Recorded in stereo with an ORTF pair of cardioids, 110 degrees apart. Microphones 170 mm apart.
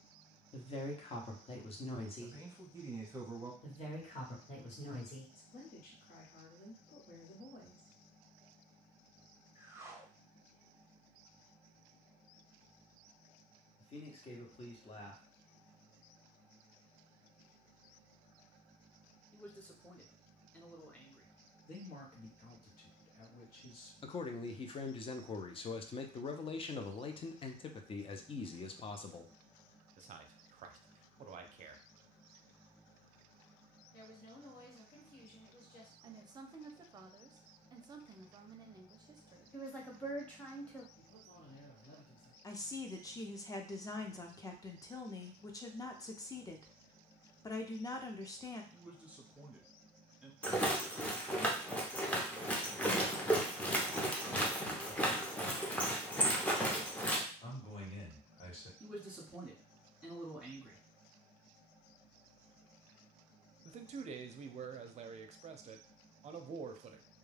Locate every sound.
0.5 s a woman speaking: 35° left, 0.9 m
2.2 s a man speaking: 15° right, 0.8 m
3.6 s a woman speaking: 45° left, 1.3 m
5.3 s a woman speaking: 60° left, 1.3 m
9.6 s a whoosh: 15° right, 0.7 m
13.8 s a man speaking: 35° left, 0.9 m
19.3 s a man speaking: 10° left, 0.8 m
21.6 s a man speaking: 65° left, 1.0 m
24.0 s a man speaking: 35° left, 0.5 m
30.0 s a man speaking: 45° right, 0.6 m
33.9 s a woman speaking: 65° left, 1.6 m
36.0 s a woman speaking: 25° right, 0.6 m
39.5 s a woman speaking: 10° left, 1.1 m
41.0 s a man speaking: 60° left, 1.6 m
42.4 s a woman speaking: 20° left, 0.6 m
48.7 s a man speaking: 5° right, 0.9 m
50.4 s a rattle: 10° left, 0.6 m
57.4 s a man speaking: 40° left, 1.3 m
58.8 s a man speaking: 5° right, 1.0 m
63.6 s a man speaking: 40° right, 0.6 m